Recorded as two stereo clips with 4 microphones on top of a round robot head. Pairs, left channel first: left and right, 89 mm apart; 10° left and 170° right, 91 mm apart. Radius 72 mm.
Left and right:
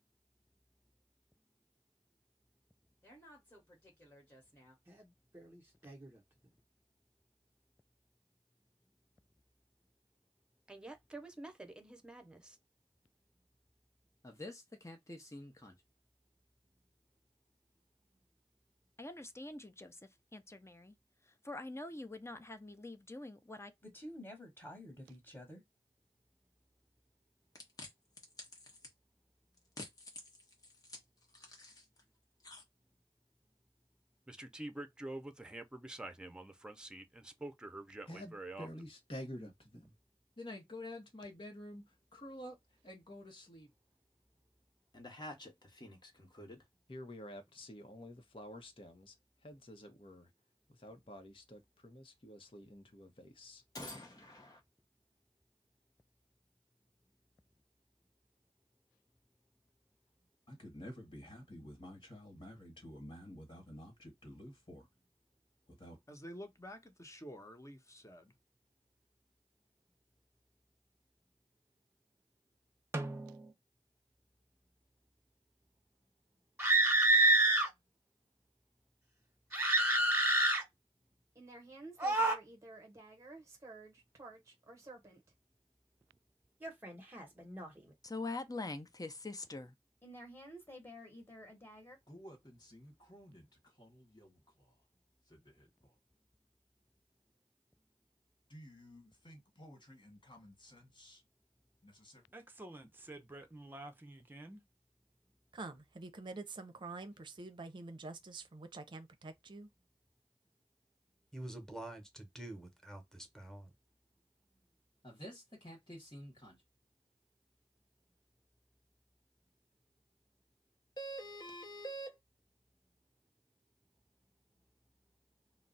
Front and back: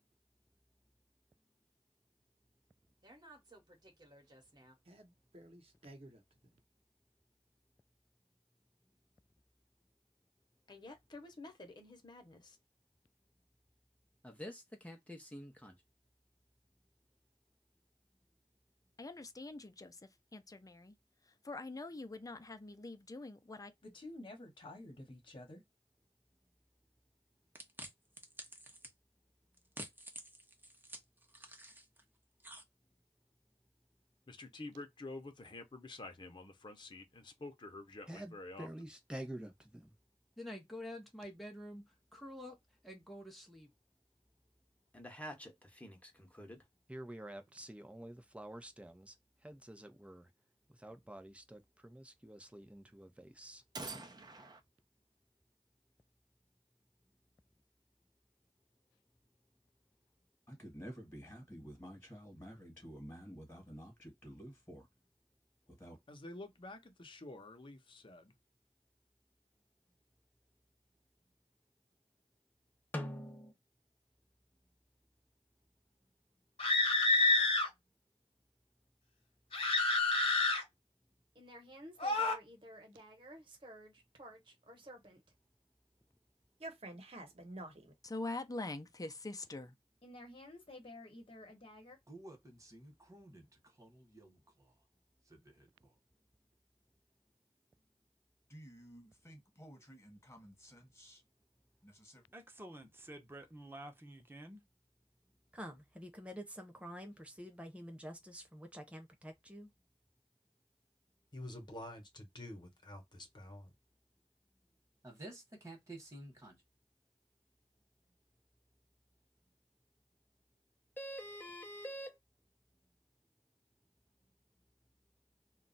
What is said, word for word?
They're not so particular just now. Dad barely staggered up to them. And yet there was method in his madness. Of this the captive seemed conscious. I understand you, Joseph, answered Mary, for I know you would not have me leave doing what I... The two never tired of each other. Mister Tebrick drove with the hamper beside him on the front seat and spoke to her gently Dad very often. barely staggered up to them. Then I'd go down to my bedroom, curl up, and go to sleep. And a hatchet, the Phoenix concluded. Here we are apt to see only the flower stems, heads as it were, without body stuck promiscuously into a vase. I could never be happy with my child married to a man without an object to live for. Without... As they looked back at the shore, Leif said, In their hands they bore either a dagger, scourge, torch, or serpent. Your friend has been naughty. So at length his sister... In their hands they bear either a dagger... Go up and sing a cronan to Connell Yellowclaw, said the head monk. Do you think poetry and common sense necessary? Excellent, said Breton, laughing again. Come, have you committed some crime pursued by human justice from which I can protect you? He was obliged to do without this bower. Of this the captive seemed conscious.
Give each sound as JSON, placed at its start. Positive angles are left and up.
{"t": 3.0, "sound": "a woman speaking", "azimuth_deg": 160, "distance_m": 1.1}
{"t": 4.8, "sound": "a man speaking", "azimuth_deg": -160, "distance_m": 0.7}
{"t": 10.7, "sound": "a woman speaking", "azimuth_deg": -10, "distance_m": 0.8}
{"t": 14.2, "sound": "a man speaking", "azimuth_deg": 75, "distance_m": 0.7}
{"t": 19.0, "sound": "a woman speaking", "azimuth_deg": 40, "distance_m": 0.5}
{"t": 23.8, "sound": "a woman speaking", "azimuth_deg": 25, "distance_m": 1.0}
{"t": 27.6, "sound": "chewing", "azimuth_deg": 125, "distance_m": 0.8}
{"t": 34.3, "sound": "a man speaking", "azimuth_deg": -10, "distance_m": 0.6}
{"t": 38.1, "sound": "a man speaking", "azimuth_deg": 110, "distance_m": 1.0}
{"t": 40.4, "sound": "a woman speaking", "azimuth_deg": 95, "distance_m": 0.7}
{"t": 44.9, "sound": "a man speaking", "azimuth_deg": 80, "distance_m": 1.0}
{"t": 46.9, "sound": "a man speaking", "azimuth_deg": 110, "distance_m": 0.6}
{"t": 53.8, "sound": "a gunshot", "azimuth_deg": 145, "distance_m": 0.5}
{"t": 60.5, "sound": "a man speaking", "azimuth_deg": 75, "distance_m": 1.3}
{"t": 66.1, "sound": "a man speaking", "azimuth_deg": 35, "distance_m": 0.7}
{"t": 72.9, "sound": "a snare drum", "azimuth_deg": -50, "distance_m": 0.6}
{"t": 76.6, "sound": "a scream", "azimuth_deg": -10, "distance_m": 0.9}
{"t": 81.3, "sound": "a woman speaking", "azimuth_deg": -145, "distance_m": 0.9}
{"t": 86.6, "sound": "a woman speaking", "azimuth_deg": -165, "distance_m": 0.9}
{"t": 88.0, "sound": "a woman speaking", "azimuth_deg": 50, "distance_m": 0.5}
{"t": 90.0, "sound": "a woman speaking", "azimuth_deg": 25, "distance_m": 0.9}
{"t": 92.1, "sound": "a man speaking", "azimuth_deg": 135, "distance_m": 1.2}
{"t": 98.5, "sound": "a man speaking", "azimuth_deg": 65, "distance_m": 1.4}
{"t": 102.3, "sound": "a man speaking", "azimuth_deg": -135, "distance_m": 0.7}
{"t": 105.5, "sound": "a woman speaking", "azimuth_deg": -95, "distance_m": 0.6}
{"t": 111.3, "sound": "a man speaking", "azimuth_deg": 5, "distance_m": 0.9}
{"t": 115.0, "sound": "a man speaking", "azimuth_deg": 140, "distance_m": 1.1}
{"t": 121.0, "sound": "a doorbell", "azimuth_deg": 70, "distance_m": 0.7}